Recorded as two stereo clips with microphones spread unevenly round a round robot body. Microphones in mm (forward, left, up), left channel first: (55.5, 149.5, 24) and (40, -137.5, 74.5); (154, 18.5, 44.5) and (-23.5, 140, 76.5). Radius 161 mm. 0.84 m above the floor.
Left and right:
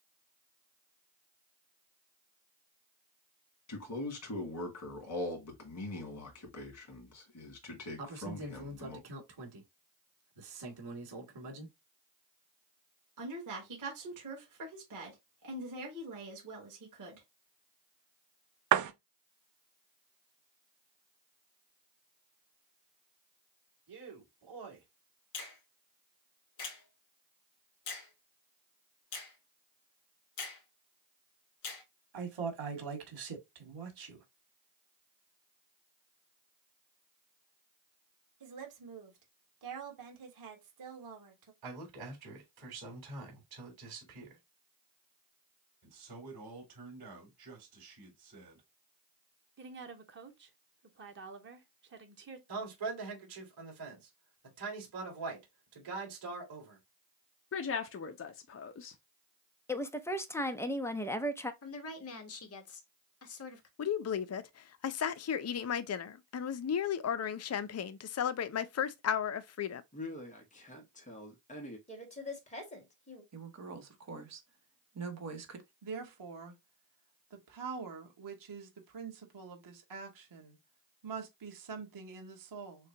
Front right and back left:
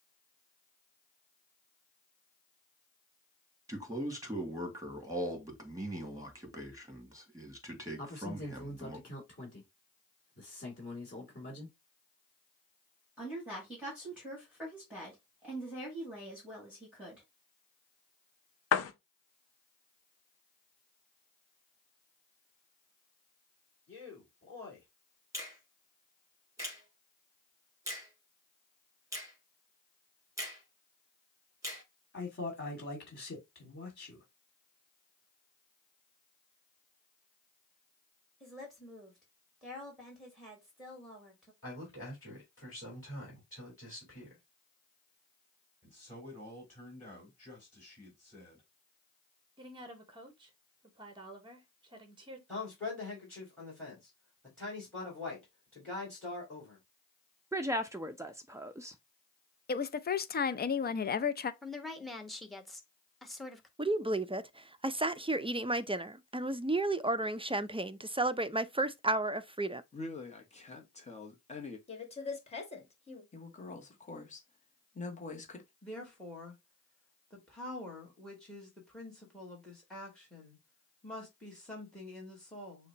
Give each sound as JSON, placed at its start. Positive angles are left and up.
{"t": 3.7, "sound": "a man speaking", "azimuth_deg": 65, "distance_m": 2.0}
{"t": 8.0, "sound": "a man speaking", "azimuth_deg": -95, "distance_m": 2.5}
{"t": 13.2, "sound": "a woman speaking", "azimuth_deg": -125, "distance_m": 1.9}
{"t": 18.7, "sound": "a door slam", "azimuth_deg": -55, "distance_m": 0.6}
{"t": 23.9, "sound": "a man speaking", "azimuth_deg": -110, "distance_m": 2.0}
{"t": 25.3, "sound": "a finger snap", "azimuth_deg": 65, "distance_m": 2.0}
{"t": 32.1, "sound": "a man speaking", "azimuth_deg": -85, "distance_m": 1.8}
{"t": 38.4, "sound": "a woman speaking", "azimuth_deg": -120, "distance_m": 1.7}
{"t": 41.6, "sound": "a man speaking", "azimuth_deg": -110, "distance_m": 3.5}
{"t": 45.8, "sound": "a man speaking", "azimuth_deg": -115, "distance_m": 3.5}
{"t": 49.6, "sound": "a woman speaking", "azimuth_deg": -145, "distance_m": 0.8}
{"t": 52.5, "sound": "a man speaking", "azimuth_deg": -120, "distance_m": 2.5}
{"t": 57.5, "sound": "a woman speaking", "azimuth_deg": 60, "distance_m": 0.5}
{"t": 59.7, "sound": "a woman speaking", "azimuth_deg": 10, "distance_m": 0.7}
{"t": 61.6, "sound": "a woman speaking", "azimuth_deg": 50, "distance_m": 1.2}
{"t": 63.8, "sound": "a woman speaking", "azimuth_deg": 70, "distance_m": 0.5}
{"t": 69.9, "sound": "a man speaking", "azimuth_deg": 25, "distance_m": 1.0}
{"t": 71.9, "sound": "a woman speaking", "azimuth_deg": 25, "distance_m": 1.9}
{"t": 73.3, "sound": "a woman speaking", "azimuth_deg": -70, "distance_m": 1.1}
{"t": 75.8, "sound": "a woman speaking", "azimuth_deg": -120, "distance_m": 1.4}